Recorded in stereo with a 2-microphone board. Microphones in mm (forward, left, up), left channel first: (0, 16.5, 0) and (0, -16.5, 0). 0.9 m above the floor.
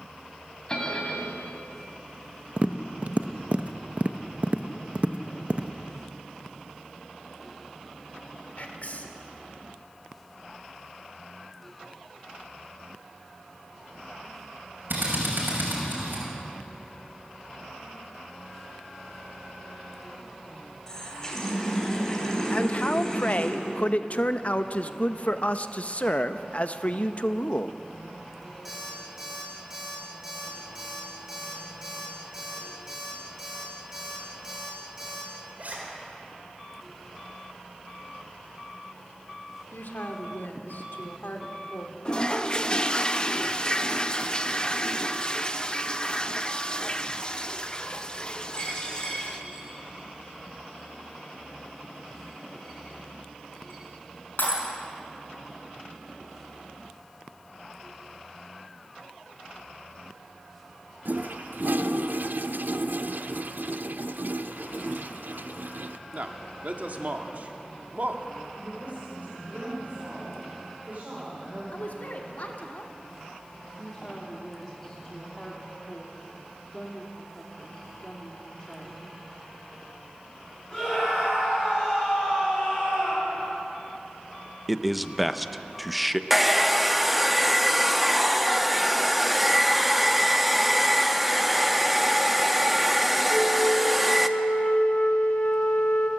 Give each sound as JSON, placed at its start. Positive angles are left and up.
{"t": 0.7, "sound": "a bell", "side_deg": 25, "distance_m": 2.5}
{"t": 2.6, "sound": "tapping", "side_deg": -45, "distance_m": 0.7}
{"t": 8.6, "sound": "whispering", "side_deg": 50, "distance_m": 2.5}
{"t": 14.9, "sound": "a drill", "side_deg": -85, "distance_m": 6.0}
{"t": 20.9, "sound": "a running tap", "side_deg": 20, "distance_m": 3.5}
{"t": 22.5, "sound": "a man speaking", "side_deg": 45, "distance_m": 0.6}
{"t": 28.6, "sound": "an alarm clock", "side_deg": -5, "distance_m": 8.0}
{"t": 35.6, "sound": "a zipper", "side_deg": -55, "distance_m": 4.0}
{"t": 39.7, "sound": "a woman speaking", "side_deg": 75, "distance_m": 2.0}
{"t": 42.0, "sound": "a toilet flushing", "side_deg": 25, "distance_m": 0.7}
{"t": 48.6, "sound": "a dropped coin", "side_deg": 60, "distance_m": 10.0}
{"t": 54.4, "sound": "breaking glass", "side_deg": 75, "distance_m": 6.0}
{"t": 61.0, "sound": "a toilet flushing", "side_deg": -70, "distance_m": 0.5}
{"t": 66.1, "sound": "a man speaking", "side_deg": -55, "distance_m": 1.6}
{"t": 68.5, "sound": "a woman speaking", "side_deg": -55, "distance_m": 4.0}
{"t": 71.7, "sound": "a woman speaking", "side_deg": 50, "distance_m": 2.0}
{"t": 73.8, "sound": "a woman speaking", "side_deg": 20, "distance_m": 2.0}
{"t": 80.7, "sound": "a scream", "side_deg": 20, "distance_m": 5.0}
{"t": 84.7, "sound": "a man speaking", "side_deg": 0, "distance_m": 0.6}
{"t": 86.3, "sound": "a hair dryer", "side_deg": -5, "distance_m": 0.7}
{"t": 93.3, "sound": "a flute", "side_deg": 55, "distance_m": 2.0}